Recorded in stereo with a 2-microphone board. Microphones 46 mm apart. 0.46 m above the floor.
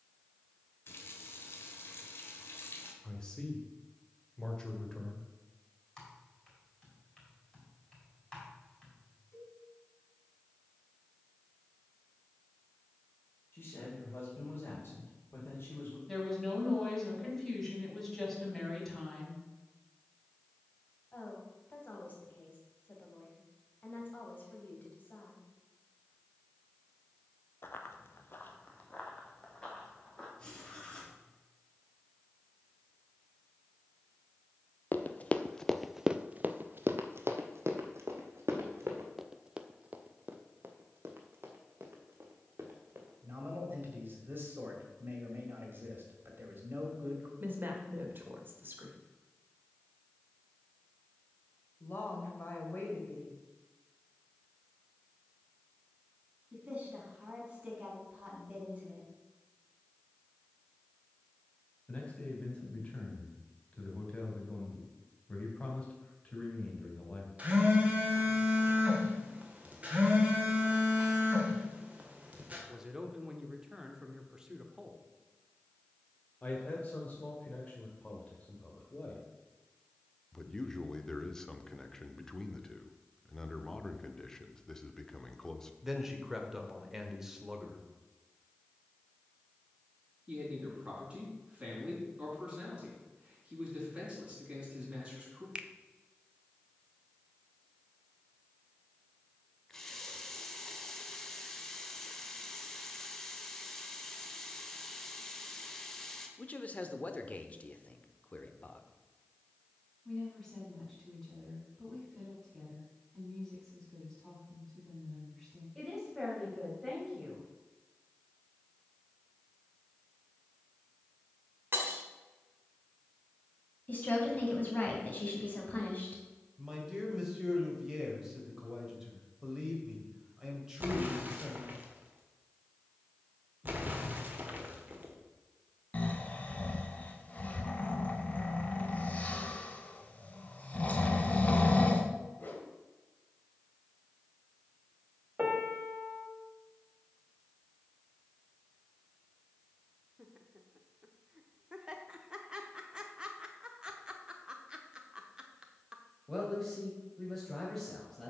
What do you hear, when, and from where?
0.9 s a running tap: 60° left (ahead or behind), 1.2 m
3.0 s a man speaking: 20° left (ahead or behind), 1.7 m
6.0 s typing on a keyboard: 15° left (ahead or behind), 4 m
9.3 s a cowbell: 65° left (ahead or behind), 3.5 m
13.5 s a man speaking: 50° left (ahead or behind), 2 m
16.1 s a woman speaking: 5° left (ahead or behind), 3.5 m
21.1 s a woman speaking: 40° left (ahead or behind), 2.5 m
27.6 s running footsteps: 55° left (ahead or behind), 0.9 m; by 30.3 s 15° left (ahead or behind), 3 m
30.4 s writing: 20° left (ahead or behind), 3.5 m
34.9 s running footsteps: 40° left (ahead or behind), 0.7 m; by 39.1 s 75° right (ahead or behind), 1.9 m
39.2 s running footsteps: 5° right (ahead or behind), 0.6 m; by 43.1 s 65° right (ahead or behind), 2.5 m
43.2 s a man speaking: 45° right (ahead or behind), 2.5 m
47.4 s a woman speaking: 50° right (ahead or behind), 1.8 m
51.8 s a woman speaking: 50° left (ahead or behind), 2.5 m
56.5 s a woman speaking: 25° right (ahead or behind), 4 m
61.9 s a man speaking: 25° left (ahead or behind), 2.5 m
67.4 s a phone buzzing: 30° right (ahead or behind), 1.9 m
72.7 s a man speaking: 15° right (ahead or behind), 1.2 m
76.4 s a man speaking: 30° left (ahead or behind), 1.3 m
80.3 s a man speaking: 10° left (ahead or behind), 0.8 m
85.8 s a man speaking: 10° right (ahead or behind), 1.3 m
90.3 s a man speaking: 20° right (ahead or behind), 4.5 m
95.5 s a finger snap: 20° right (ahead or behind), 0.7 m
99.7 s a running tap: 10° left (ahead or behind), 1.2 m
106.4 s a man speaking: 30° left (ahead or behind), 0.9 m
110.0 s a woman speaking: 5° left (ahead or behind), 5 m
115.8 s a woman speaking: 5° right (ahead or behind), 3 m
121.7 s breaking glass: 55° right (ahead or behind), 1.8 m
123.9 s a woman speaking: 35° left (ahead or behind), 2.5 m
126.6 s a man speaking: 10° right (ahead or behind), 2.5 m
130.8 s an explosion: 40° right (ahead or behind), 1.4 m
135.9 s snoring: 35° left (ahead or behind), 1.0 m
142.4 s a whoosh: 40° left (ahead or behind), 1.2 m
145.4 s a piano: 35° right (ahead or behind), 1.4 m
150.2 s laughter: 20° right (ahead or behind), 0.7 m
156.3 s a man speaking: 10° left (ahead or behind), 1.9 m